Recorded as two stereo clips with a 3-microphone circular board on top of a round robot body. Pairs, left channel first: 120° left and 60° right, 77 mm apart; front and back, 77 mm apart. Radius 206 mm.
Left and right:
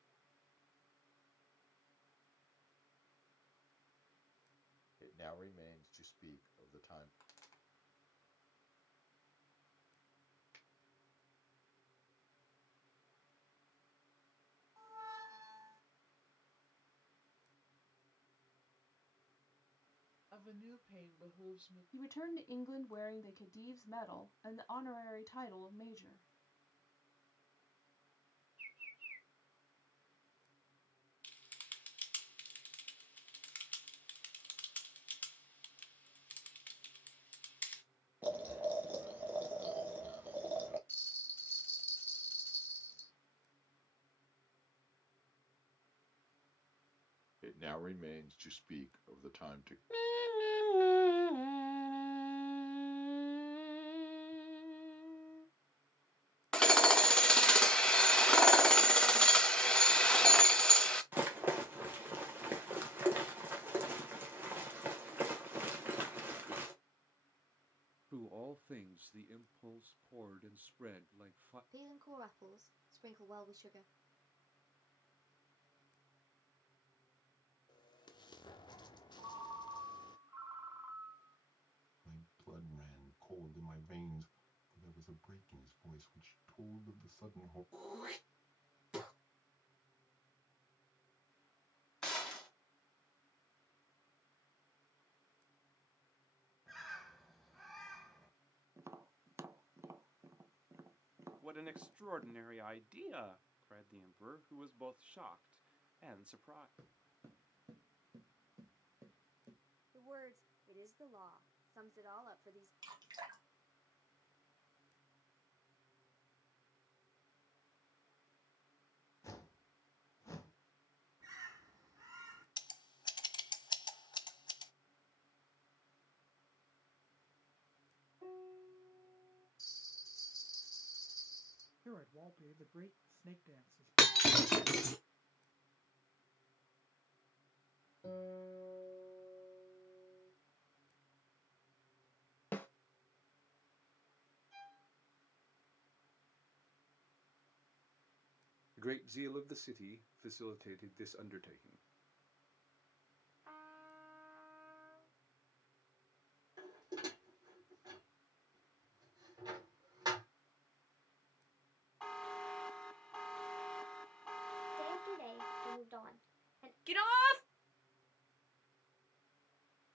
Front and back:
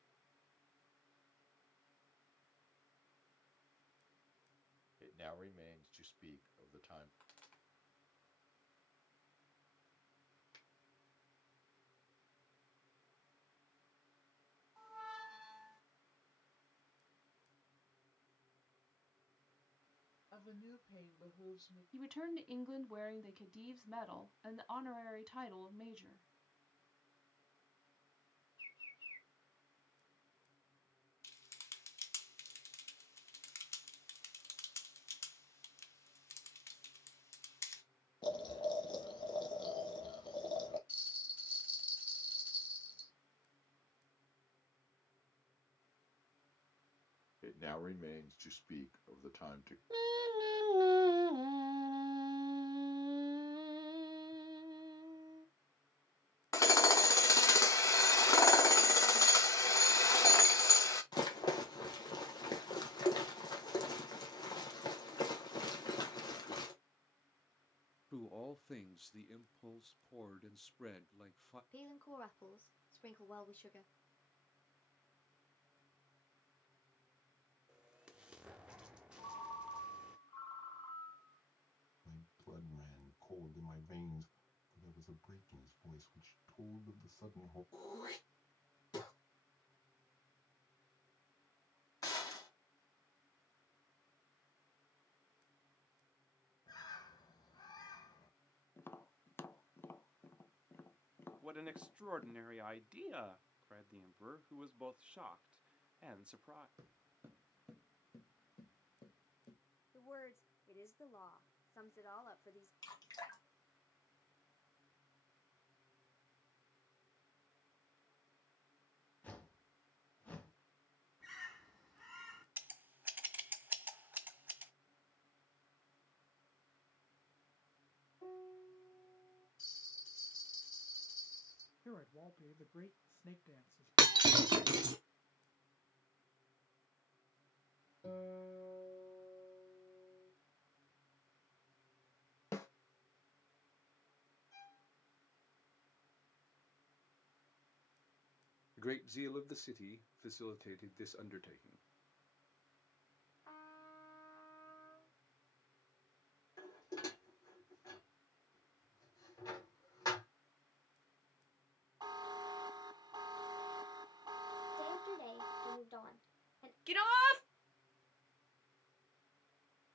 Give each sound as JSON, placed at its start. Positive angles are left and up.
{"t": 5.0, "sound": "a man speaking", "azimuth_deg": 110, "distance_m": 1.3}
{"t": 7.2, "sound": "a pop", "azimuth_deg": 70, "distance_m": 2.0}
{"t": 10.5, "sound": "a finger snap", "azimuth_deg": 0, "distance_m": 2.5}
{"t": 14.8, "sound": "a squeak", "azimuth_deg": -100, "distance_m": 1.2}
{"t": 20.3, "sound": "a woman speaking", "azimuth_deg": 15, "distance_m": 2.5}
{"t": 21.9, "sound": "a woman speaking", "azimuth_deg": 100, "distance_m": 1.8}
{"t": 28.6, "sound": "a bird", "azimuth_deg": 10, "distance_m": 3.0}
{"t": 31.2, "sound": "typing on a keyboard", "azimuth_deg": 50, "distance_m": 0.9}
{"t": 38.2, "sound": "boiling", "azimuth_deg": 10, "distance_m": 0.7}
{"t": 40.9, "sound": "a bell", "azimuth_deg": 135, "distance_m": 1.5}
{"t": 47.4, "sound": "a man speaking", "azimuth_deg": 10, "distance_m": 1.7}
{"t": 49.9, "sound": "singing", "azimuth_deg": -170, "distance_m": 1.0}
{"t": 56.5, "sound": "hammering", "azimuth_deg": 40, "distance_m": 1.0}
{"t": 61.1, "sound": "a rattle", "azimuth_deg": 0, "distance_m": 1.8}
{"t": 68.1, "sound": "a man speaking", "azimuth_deg": -85, "distance_m": 1.0}
{"t": 71.7, "sound": "a woman speaking", "azimuth_deg": -60, "distance_m": 1.9}
{"t": 77.7, "sound": "an explosion", "azimuth_deg": 105, "distance_m": 0.7}
{"t": 79.2, "sound": "a ringtone", "azimuth_deg": -5, "distance_m": 2.5}
{"t": 82.0, "sound": "a man speaking", "azimuth_deg": 40, "distance_m": 3.5}
{"t": 87.7, "sound": "throat clearing", "azimuth_deg": 20, "distance_m": 3.0}
{"t": 92.0, "sound": "a gunshot", "azimuth_deg": 40, "distance_m": 3.0}
{"t": 96.7, "sound": "a bird", "azimuth_deg": 30, "distance_m": 0.9}
{"t": 98.8, "sound": "tapping", "azimuth_deg": -40, "distance_m": 0.7}
{"t": 101.4, "sound": "a man speaking", "azimuth_deg": -120, "distance_m": 0.9}
{"t": 106.8, "sound": "footsteps", "azimuth_deg": -135, "distance_m": 1.0}
{"t": 109.9, "sound": "a woman speaking", "azimuth_deg": -40, "distance_m": 1.1}
{"t": 112.8, "sound": "dripping", "azimuth_deg": -35, "distance_m": 2.0}
{"t": 119.2, "sound": "a whoosh", "azimuth_deg": 70, "distance_m": 1.0}
{"t": 121.2, "sound": "a bird", "azimuth_deg": -85, "distance_m": 2.0}
{"t": 122.6, "sound": "scissors", "azimuth_deg": 115, "distance_m": 0.5}
{"t": 128.2, "sound": "a piano", "azimuth_deg": -25, "distance_m": 2.5}
{"t": 129.6, "sound": "a bell", "azimuth_deg": 80, "distance_m": 3.0}
{"t": 131.8, "sound": "a man speaking", "azimuth_deg": -30, "distance_m": 1.1}
{"t": 134.0, "sound": "breaking glass", "azimuth_deg": -155, "distance_m": 0.6}
{"t": 138.0, "sound": "a guitar", "azimuth_deg": 65, "distance_m": 3.0}
{"t": 142.5, "sound": "a snare drum", "azimuth_deg": 55, "distance_m": 0.7}
{"t": 144.5, "sound": "a violin", "azimuth_deg": 30, "distance_m": 2.5}
{"t": 148.8, "sound": "a man speaking", "azimuth_deg": -30, "distance_m": 1.3}
{"t": 153.4, "sound": "a trumpet", "azimuth_deg": -5, "distance_m": 1.7}
{"t": 156.6, "sound": "dishes clattering", "azimuth_deg": -35, "distance_m": 2.5}
{"t": 162.0, "sound": "a buzzer", "azimuth_deg": -160, "distance_m": 0.5}
{"t": 164.8, "sound": "a woman speaking", "azimuth_deg": 5, "distance_m": 2.5}
{"t": 166.9, "sound": "a shout", "azimuth_deg": -115, "distance_m": 1.4}